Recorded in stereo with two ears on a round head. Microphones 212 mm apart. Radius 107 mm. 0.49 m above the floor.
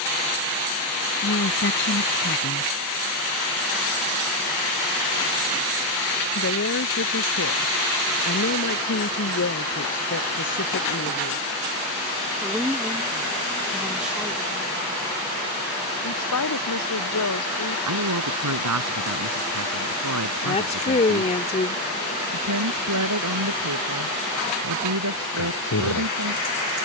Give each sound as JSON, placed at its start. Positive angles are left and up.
{"t": 1.2, "sound": "a woman speaking", "side_deg": 55}
{"t": 6.3, "sound": "a woman speaking", "side_deg": 55}
{"t": 12.4, "sound": "a woman speaking", "side_deg": -5}
{"t": 16.0, "sound": "a woman speaking", "side_deg": 75}
{"t": 17.9, "sound": "a man speaking", "side_deg": -80}
{"t": 20.4, "sound": "a woman speaking", "side_deg": 25}
{"t": 22.3, "sound": "a woman speaking", "side_deg": -80}
{"t": 25.4, "sound": "a man speaking", "side_deg": 70}